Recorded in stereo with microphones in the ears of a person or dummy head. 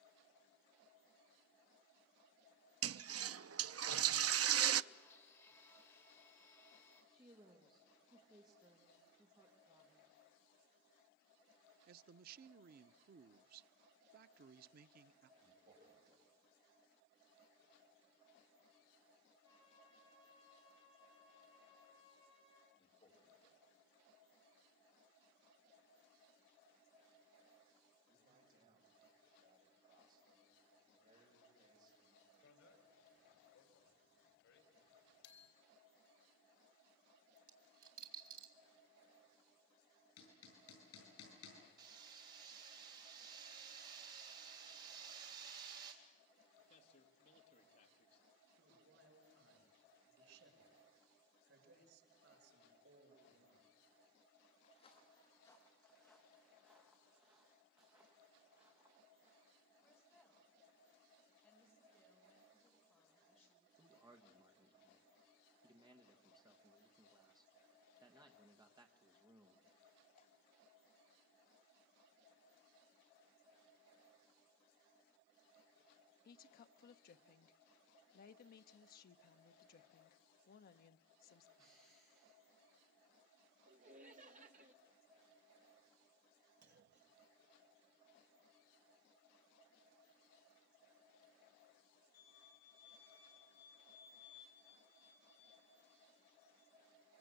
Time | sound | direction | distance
2.8 | a toilet flushing | 75° right (ahead or behind) | 0.5 m
4.9 | a blender | 10° left (ahead or behind) | 3 m
7.1 | a woman speaking | 20° right (ahead or behind) | 1.9 m
11.9 | a man speaking | 55° right (ahead or behind) | 0.5 m
15.4 | a man speaking | 50° right (ahead or behind) | 6.5 m
19.4 | a flute | 10° right (ahead or behind) | 9 m
22.8 | a man speaking | 30° left (ahead or behind) | 4 m
28.1 | a man speaking | 45° right (ahead or behind) | 8 m
32.4 | a bicycle bell | 75° left (ahead or behind) | 3.5 m
37.4 | a dropped coin | 55° right (ahead or behind) | 1.9 m
40.2 | hammering | 85° left | 8.5 m
41.8 | hammering | 55° right (ahead or behind) | 3 m
46.6 | a man speaking | 45° left (ahead or behind) | 2 m
48.6 | a man speaking | 85° right | 6 m
54.6 | footsteps | 35° left (ahead or behind) | 3.5 m
59.8 | a woman speaking | centre (ahead or behind) | 5 m
63.8 | a man speaking | 20° right (ahead or behind) | 1.0 m
70.2 | dripping | 50° left (ahead or behind) | 2 m
76.2 | a woman speaking | 50° left (ahead or behind) | 0.8 m
81.6 | breathing | 15° right (ahead or behind) | 9 m
83.7 | laughter | 40° right (ahead or behind) | 1.4 m
86.6 | a clunk | 55° right (ahead or behind) | 0.8 m
92.1 | a violin | 55° left (ahead or behind) | 8.5 m